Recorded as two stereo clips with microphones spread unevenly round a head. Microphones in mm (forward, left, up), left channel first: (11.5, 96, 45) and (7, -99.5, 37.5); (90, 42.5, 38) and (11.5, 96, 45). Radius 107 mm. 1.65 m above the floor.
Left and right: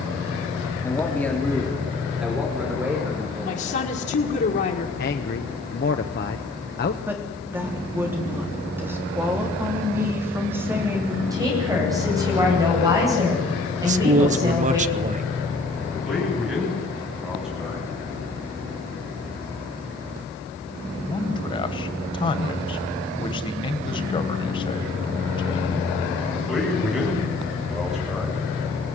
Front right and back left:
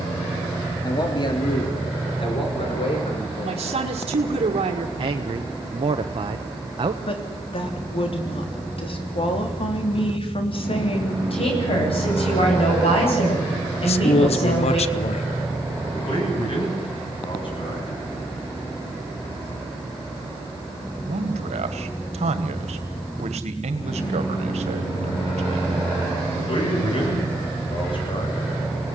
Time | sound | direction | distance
0.8 | a man speaking | 15° left | 3 m
3.4 | a woman speaking | 130° left | 1.9 m
5.0 | a man speaking | 125° left | 0.9 m
7.1 | a woman speaking | 10° right | 3.5 m
11.3 | a woman speaking | 20° right | 9 m
13.8 | a man speaking | 40° right | 0.8 m
15.9 | a man speaking | 5° right | 10 m
21.1 | a man speaking | 155° left | 1.7 m
26.3 | a man speaking | 5° right | 8 m